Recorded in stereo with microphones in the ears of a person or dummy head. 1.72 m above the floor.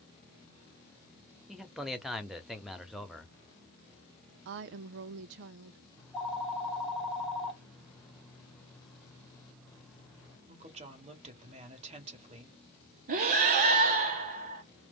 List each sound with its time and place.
1.5 s a man speaking: 5° right (ahead or behind), 0.8 m
4.5 s a woman speaking: 70° right (ahead or behind), 0.5 m
6.0 s a phone ringing: centre (ahead or behind), 1.2 m
10.5 s a woman speaking: 40° right (ahead or behind), 1.7 m
13.1 s breathing: 35° right (ahead or behind), 0.7 m